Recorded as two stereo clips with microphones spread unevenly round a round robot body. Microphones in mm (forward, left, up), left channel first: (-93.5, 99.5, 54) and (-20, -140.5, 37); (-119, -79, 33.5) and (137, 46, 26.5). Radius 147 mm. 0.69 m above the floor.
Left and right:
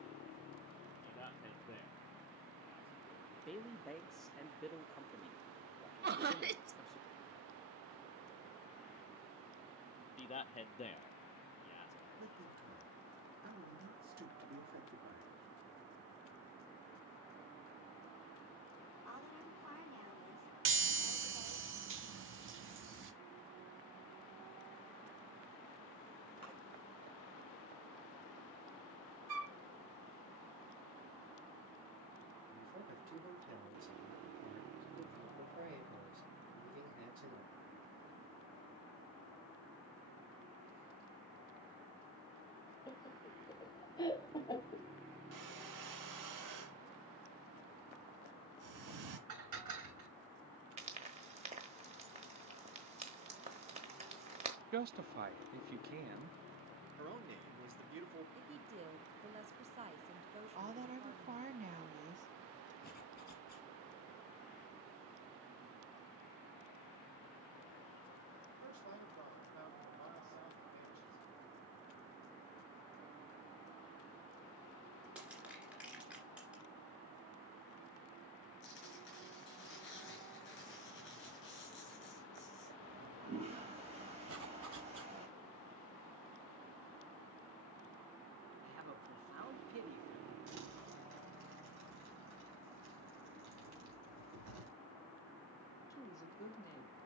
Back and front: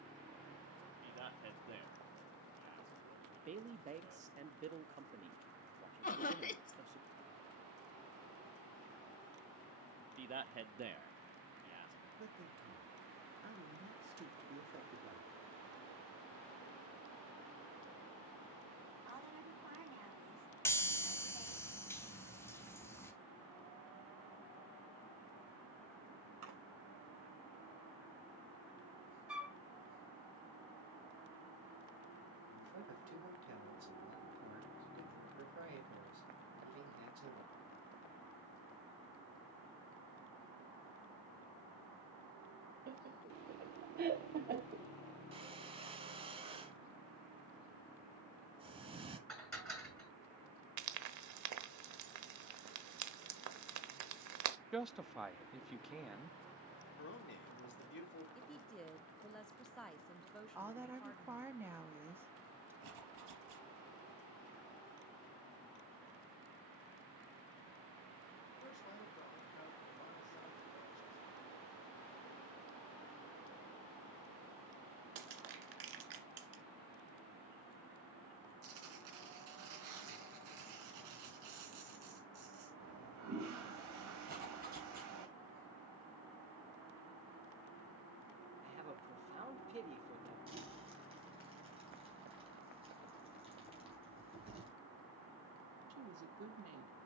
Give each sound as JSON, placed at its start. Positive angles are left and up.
{"t": 1.0, "sound": "a man speaking", "azimuth_deg": 25, "distance_m": 1.3}
{"t": 3.5, "sound": "a woman speaking", "azimuth_deg": 15, "distance_m": 0.5}
{"t": 6.0, "sound": "laughter", "azimuth_deg": -100, "distance_m": 0.7}
{"t": 10.2, "sound": "a man speaking", "azimuth_deg": 60, "distance_m": 0.5}
{"t": 12.2, "sound": "a man speaking", "azimuth_deg": -25, "distance_m": 2.0}
{"t": 19.1, "sound": "a woman speaking", "azimuth_deg": -5, "distance_m": 6.0}
{"t": 20.6, "sound": "a chime", "azimuth_deg": -75, "distance_m": 1.1}
{"t": 26.4, "sound": "a splash", "azimuth_deg": 0, "distance_m": 4.5}
{"t": 29.3, "sound": "a flute", "azimuth_deg": -60, "distance_m": 0.7}
{"t": 32.5, "sound": "a man speaking", "azimuth_deg": -15, "distance_m": 4.5}
{"t": 42.9, "sound": "laughter", "azimuth_deg": 40, "distance_m": 0.7}
{"t": 45.3, "sound": "breathing", "azimuth_deg": -45, "distance_m": 1.3}
{"t": 49.3, "sound": "dishes clattering", "azimuth_deg": -65, "distance_m": 6.0}
{"t": 50.8, "sound": "frying", "azimuth_deg": -5, "distance_m": 1.0}
{"t": 54.7, "sound": "a man speaking", "azimuth_deg": -60, "distance_m": 0.6}
{"t": 57.0, "sound": "a man speaking", "azimuth_deg": -105, "distance_m": 1.8}
{"t": 58.4, "sound": "a woman speaking", "azimuth_deg": -65, "distance_m": 0.9}
{"t": 60.5, "sound": "a woman speaking", "azimuth_deg": -50, "distance_m": 1.1}
{"t": 62.8, "sound": "a zipper", "azimuth_deg": 45, "distance_m": 3.5}
{"t": 68.5, "sound": "a man speaking", "azimuth_deg": -90, "distance_m": 3.0}
{"t": 75.2, "sound": "crushing", "azimuth_deg": 15, "distance_m": 2.0}
{"t": 78.6, "sound": "tearing paper", "azimuth_deg": 55, "distance_m": 3.0}
{"t": 82.8, "sound": "a toilet flushing", "azimuth_deg": -5, "distance_m": 2.5}
{"t": 84.3, "sound": "a zipper", "azimuth_deg": -35, "distance_m": 4.5}
{"t": 88.6, "sound": "a man speaking", "azimuth_deg": -40, "distance_m": 1.9}
{"t": 90.5, "sound": "crumpling", "azimuth_deg": -45, "distance_m": 4.0}
{"t": 95.9, "sound": "a woman speaking", "azimuth_deg": 30, "distance_m": 1.5}